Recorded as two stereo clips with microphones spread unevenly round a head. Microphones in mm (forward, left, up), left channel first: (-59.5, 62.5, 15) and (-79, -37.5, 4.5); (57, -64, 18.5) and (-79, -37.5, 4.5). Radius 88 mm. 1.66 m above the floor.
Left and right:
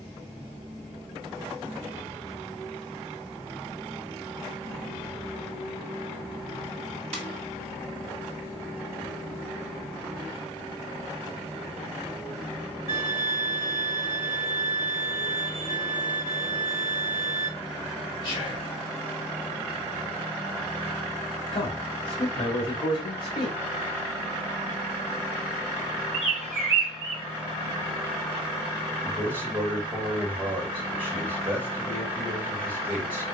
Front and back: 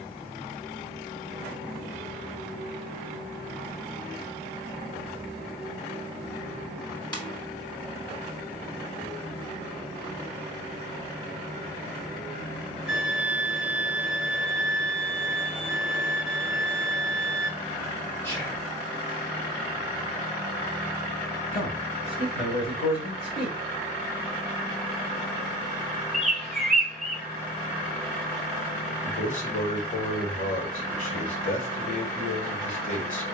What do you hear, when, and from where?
7.1 s a ringtone: 65° right, 2 m
12.9 s a violin: 30° left, 3 m
18.2 s whispering: 65° left, 1.1 m
21.5 s a man speaking: 35° left, 1.7 m
26.1 s a bird: 95° right, 1.5 m
29.0 s a man speaking: 40° right, 1.8 m